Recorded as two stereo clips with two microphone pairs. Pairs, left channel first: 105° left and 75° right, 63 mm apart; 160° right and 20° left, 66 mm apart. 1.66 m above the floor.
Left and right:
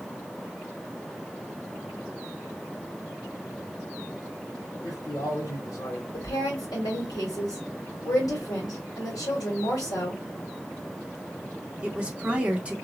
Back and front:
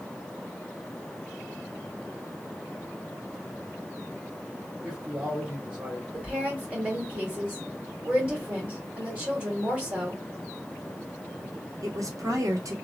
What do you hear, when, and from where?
4.8 s a man speaking: 95° left, 1.6 m
6.1 s a woman speaking: 90° left, 1.6 m
11.8 s a woman speaking: 5° right, 1.0 m